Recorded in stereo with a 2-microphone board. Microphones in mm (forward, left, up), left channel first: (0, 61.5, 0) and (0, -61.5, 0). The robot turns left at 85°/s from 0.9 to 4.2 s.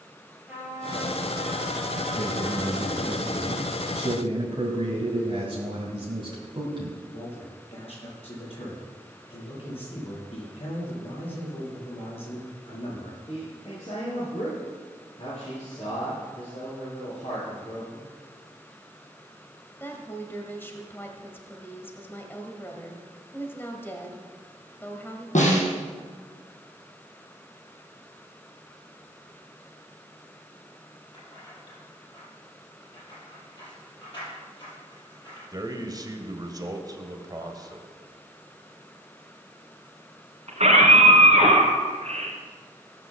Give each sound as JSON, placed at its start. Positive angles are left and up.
{"t": 0.5, "sound": "a trumpet", "azimuth_deg": -10, "distance_m": 6.0}
{"t": 2.1, "sound": "a man speaking", "azimuth_deg": 50, "distance_m": 2.5}
{"t": 7.1, "sound": "a man speaking", "side_deg": 50, "distance_m": 7.0}
{"t": 13.3, "sound": "a man speaking", "side_deg": 50, "distance_m": 5.0}
{"t": 19.8, "sound": "a woman speaking", "side_deg": 20, "distance_m": 1.5}
{"t": 25.4, "sound": "a snare drum", "side_deg": 85, "distance_m": 4.0}
{"t": 31.1, "sound": "keys jangling", "side_deg": 35, "distance_m": 5.5}
{"t": 35.5, "sound": "a man speaking", "side_deg": -35, "distance_m": 1.6}
{"t": 40.5, "sound": "a scream", "side_deg": -60, "distance_m": 2.5}